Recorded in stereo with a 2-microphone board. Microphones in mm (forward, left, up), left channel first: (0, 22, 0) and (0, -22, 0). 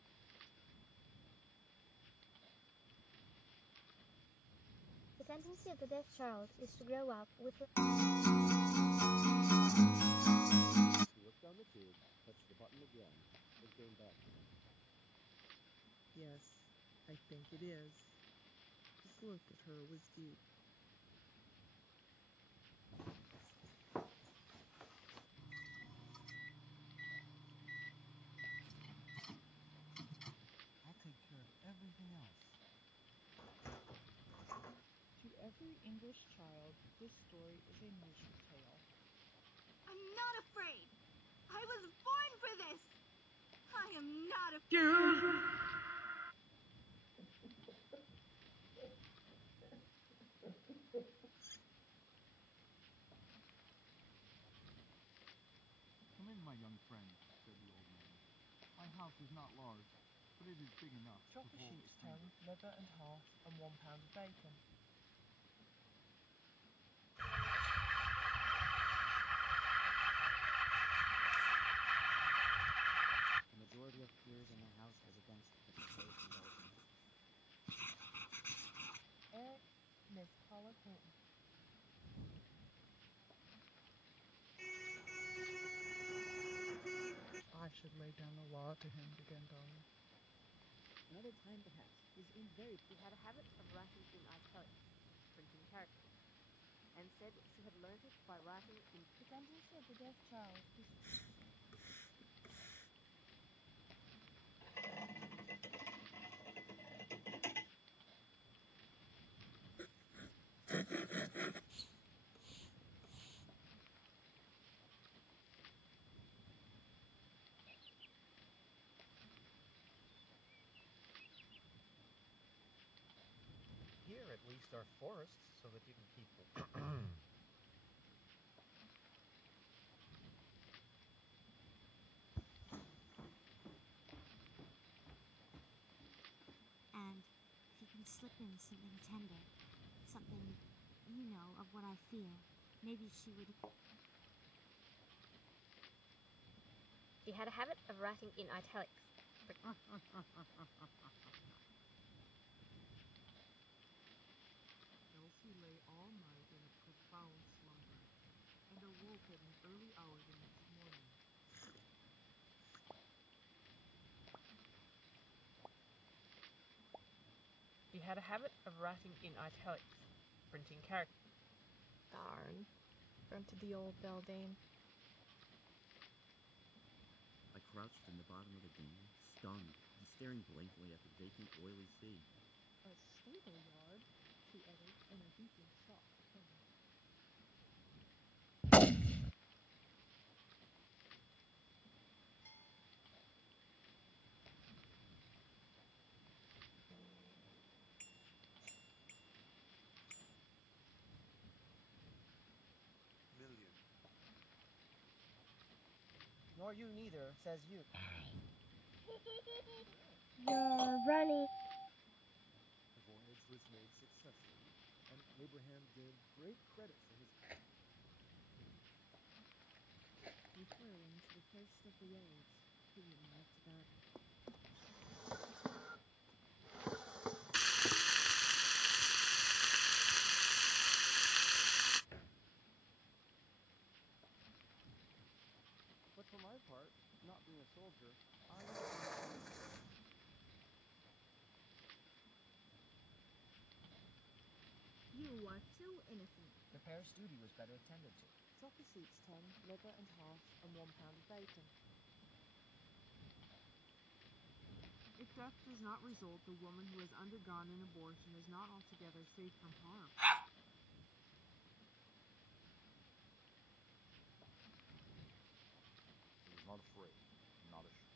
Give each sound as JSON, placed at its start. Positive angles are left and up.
{"t": 5.2, "sound": "a woman speaking", "side_deg": 40}
{"t": 7.8, "sound": "a guitar", "side_deg": 65}
{"t": 11.2, "sound": "a man speaking", "side_deg": 80}
{"t": 16.1, "sound": "a woman speaking", "side_deg": 70}
{"t": 23.0, "sound": "running footsteps", "side_deg": 20}
{"t": 25.4, "sound": "a microwave", "side_deg": 20}
{"t": 30.8, "sound": "a man speaking", "side_deg": 55}
{"t": 33.4, "sound": "a sliding door", "side_deg": 80}
{"t": 35.2, "sound": "a woman speaking", "side_deg": 45}
{"t": 39.9, "sound": "a shout", "side_deg": 70}
{"t": 44.7, "sound": "singing", "side_deg": -70}
{"t": 47.2, "sound": "laughter", "side_deg": 70}
{"t": 51.4, "sound": "cutlery clinking", "side_deg": 80}
{"t": 56.1, "sound": "a man speaking", "side_deg": 55}
{"t": 61.3, "sound": "a woman speaking", "side_deg": -45}
{"t": 67.2, "sound": "an alarm", "side_deg": 5}
{"t": 73.5, "sound": "a man speaking", "side_deg": 80}
{"t": 75.8, "sound": "writing", "side_deg": 60}
{"t": 79.3, "sound": "a woman speaking", "side_deg": -25}
{"t": 84.6, "sound": "a car horn", "side_deg": 10}
{"t": 87.5, "sound": "a woman speaking", "side_deg": 20}
{"t": 91.1, "sound": "a man speaking", "side_deg": 80}
{"t": 92.9, "sound": "a woman speaking", "side_deg": 85}
{"t": 99.2, "sound": "a woman speaking", "side_deg": -30}
{"t": 101.0, "sound": "a splash", "side_deg": 65}
{"t": 104.6, "sound": "a rattle", "side_deg": 75}
{"t": 109.8, "sound": "sawing", "side_deg": 50}
{"t": 111.7, "sound": "a splash", "side_deg": 0}
{"t": 117.7, "sound": "a bird", "side_deg": 15}
{"t": 124.1, "sound": "a man speaking", "side_deg": 10}
{"t": 126.5, "sound": "throat clearing", "side_deg": -35}
{"t": 132.4, "sound": "footsteps", "side_deg": 75}
{"t": 136.9, "sound": "a woman speaking", "side_deg": 10}
{"t": 143.6, "sound": "a thud", "side_deg": 80}
{"t": 147.3, "sound": "a woman speaking", "side_deg": -30}
{"t": 149.6, "sound": "laughter", "side_deg": 55}
{"t": 155.1, "sound": "a woman speaking", "side_deg": -25}
{"t": 161.5, "sound": "a splash", "side_deg": 70}
{"t": 162.9, "sound": "a pop", "side_deg": -30}
{"t": 167.9, "sound": "a woman speaking", "side_deg": -25}
{"t": 172.1, "sound": "a woman speaking", "side_deg": -5}
{"t": 177.5, "sound": "a man speaking", "side_deg": 70}
{"t": 182.8, "sound": "a woman speaking", "side_deg": 15}
{"t": 188.6, "sound": "a gunshot", "side_deg": 40}
{"t": 192.4, "sound": "a bell", "side_deg": 60}
{"t": 196.9, "sound": "a bicycle bell", "side_deg": 30}
{"t": 203.3, "sound": "a man speaking", "side_deg": 85}
{"t": 206.6, "sound": "a man speaking", "side_deg": 10}
{"t": 207.9, "sound": "a child speaking", "side_deg": 35}
{"t": 210.5, "sound": "a doorbell", "side_deg": 50}
{"t": 213.0, "sound": "a man speaking", "side_deg": 60}
{"t": 217.4, "sound": "tearing paper", "side_deg": -30}
{"t": 220.6, "sound": "a woman speaking", "side_deg": 70}
{"t": 224.2, "sound": "a drawer", "side_deg": -20}
{"t": 227.5, "sound": "frying", "side_deg": 5}
{"t": 232.1, "sound": "a thud", "side_deg": 85}
{"t": 236.2, "sound": "a man speaking", "side_deg": 25}
{"t": 238.5, "sound": "a sliding door", "side_deg": 10}
{"t": 245.1, "sound": "a woman speaking", "side_deg": -15}
{"t": 246.7, "sound": "a man speaking", "side_deg": 35}
{"t": 248.6, "sound": "a woman speaking", "side_deg": 85}
{"t": 255.2, "sound": "a woman speaking", "side_deg": -30}
{"t": 260.2, "sound": "a dog barking", "side_deg": -30}
{"t": 266.5, "sound": "a man speaking", "side_deg": 30}